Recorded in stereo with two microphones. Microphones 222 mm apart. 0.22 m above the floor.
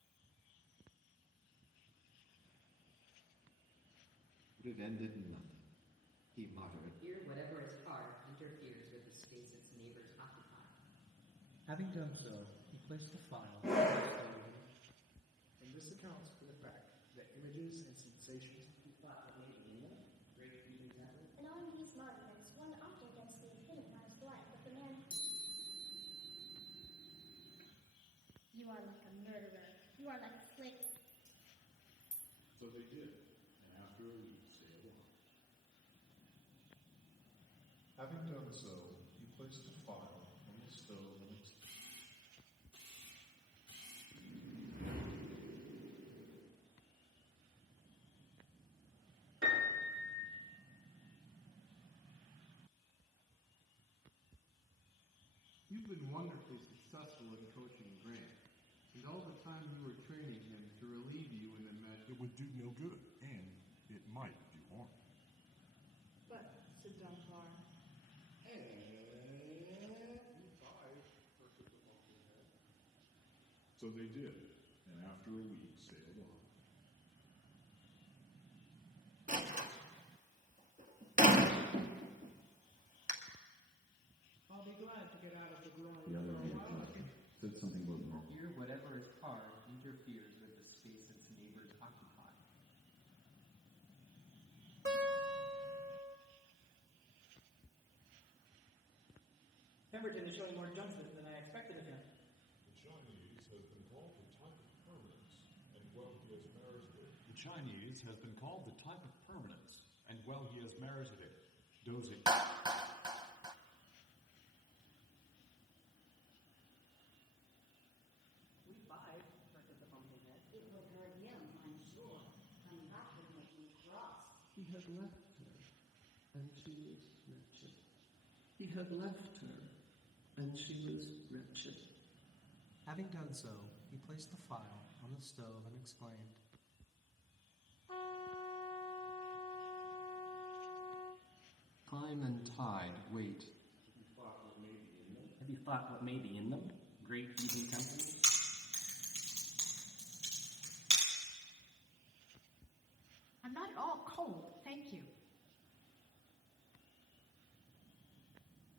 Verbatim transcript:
It ended in nothing. He muttered, "Here, whatever is hard interferes with the space its neighbors occupy." Having done so, he placed the file. And this accounts for the fact that images and sensations and on these monuments, one often gets the epitomized life of the man. You are like a murderer. You are like a slave. So they did, and after a week, sailed on. Having done so, he placed the file on the stove and its You've been wonderfully successful in coaching Grant, and all the time you were training him to relieve you in a match. It would do no good, and it might do harm. But, said Dunbar, and so they did, and after a week sailed on. I'll be glad to get out of the grove. The other hand said something about normal. Here, whatever is hard interferes with the space its neighbors occupy. Pemberton is showing more judgment than I expected of him. The Chinese has been called the type of permanence, and well he has merited it. The Chinese has been called the type of permanence, and well he has merited it. Dozing. We five, corrected the Pumpkinhead. It would hurt him, I'm sure. Coming back would make me cross. He had left her, and she was wretched. He had left her, and she was wretched. Having done so, he placed the file on the stove and exclaimed, Time and tide wait. Have you thought what may be in them? Have you thought what may be in them? Great eating company? I'm not at all cold, thank you.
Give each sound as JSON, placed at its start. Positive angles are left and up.
{"t": 4.6, "sound": "a man speaking", "side_deg": -35, "distance_m": 2.5}
{"t": 7.0, "sound": "a man speaking", "side_deg": -70, "distance_m": 5.5}
{"t": 11.7, "sound": "a man speaking", "side_deg": -60, "distance_m": 2.5}
{"t": 13.6, "sound": "a scream", "side_deg": -5, "distance_m": 4.0}
{"t": 15.6, "sound": "a man speaking", "side_deg": -20, "distance_m": 3.5}
{"t": 18.8, "sound": "a man speaking", "side_deg": -55, "distance_m": 5.5}
{"t": 21.4, "sound": "a woman speaking", "side_deg": -25, "distance_m": 7.0}
{"t": 25.1, "sound": "a chime", "side_deg": 40, "distance_m": 7.0}
{"t": 28.5, "sound": "a woman speaking", "side_deg": -50, "distance_m": 3.5}
{"t": 30.8, "sound": "a rattle", "side_deg": 40, "distance_m": 1.8}
{"t": 32.6, "sound": "a man speaking", "side_deg": -70, "distance_m": 5.5}
{"t": 38.0, "sound": "a man speaking", "side_deg": 5, "distance_m": 8.0}
{"t": 41.6, "sound": "a camera shutter", "side_deg": 25, "distance_m": 5.5}
{"t": 44.1, "sound": "a whoosh", "side_deg": -60, "distance_m": 5.0}
{"t": 49.4, "sound": "a piano", "side_deg": -70, "distance_m": 6.0}
{"t": 55.7, "sound": "a man speaking", "side_deg": -20, "distance_m": 2.0}
{"t": 62.1, "sound": "a man speaking", "side_deg": -15, "distance_m": 1.2}
{"t": 66.3, "sound": "a woman speaking", "side_deg": -45, "distance_m": 5.0}
{"t": 68.5, "sound": "a man speaking", "side_deg": -40, "distance_m": 5.0}
{"t": 70.3, "sound": "a man speaking", "side_deg": -75, "distance_m": 6.5}
{"t": 73.8, "sound": "a man speaking", "side_deg": 0, "distance_m": 3.5}
{"t": 79.3, "sound": "a door slam", "side_deg": -40, "distance_m": 1.7}
{"t": 84.5, "sound": "a woman speaking", "side_deg": -35, "distance_m": 3.0}
{"t": 86.1, "sound": "a man speaking", "side_deg": -20, "distance_m": 2.5}
{"t": 88.3, "sound": "a man speaking", "side_deg": -25, "distance_m": 1.7}
{"t": 94.8, "sound": "a guitar", "side_deg": -50, "distance_m": 7.0}
{"t": 99.9, "sound": "a man speaking", "side_deg": -10, "distance_m": 5.0}
{"t": 102.7, "sound": "a man speaking", "side_deg": -30, "distance_m": 7.5}
{"t": 107.3, "sound": "a man speaking", "side_deg": 35, "distance_m": 1.3}
{"t": 112.3, "sound": "a clap", "side_deg": -20, "distance_m": 0.8}
{"t": 118.7, "sound": "a man speaking", "side_deg": 15, "distance_m": 6.0}
{"t": 120.5, "sound": "a woman speaking", "side_deg": -55, "distance_m": 9.0}
{"t": 124.6, "sound": "a woman speaking", "side_deg": -10, "distance_m": 2.0}
{"t": 128.6, "sound": "a woman speaking", "side_deg": -65, "distance_m": 3.0}
{"t": 132.9, "sound": "a man speaking", "side_deg": 0, "distance_m": 1.5}
{"t": 137.9, "sound": "a trumpet", "side_deg": 25, "distance_m": 0.6}
{"t": 141.9, "sound": "a man speaking", "side_deg": 20, "distance_m": 1.4}
{"t": 143.9, "sound": "a man speaking", "side_deg": -40, "distance_m": 5.5}
{"t": 145.4, "sound": "a man speaking", "side_deg": 30, "distance_m": 1.4}
{"t": 147.4, "sound": "typing on a keyboard", "side_deg": -30, "distance_m": 5.0}
{"t": 153.4, "sound": "a woman speaking", "side_deg": -5, "distance_m": 1.9}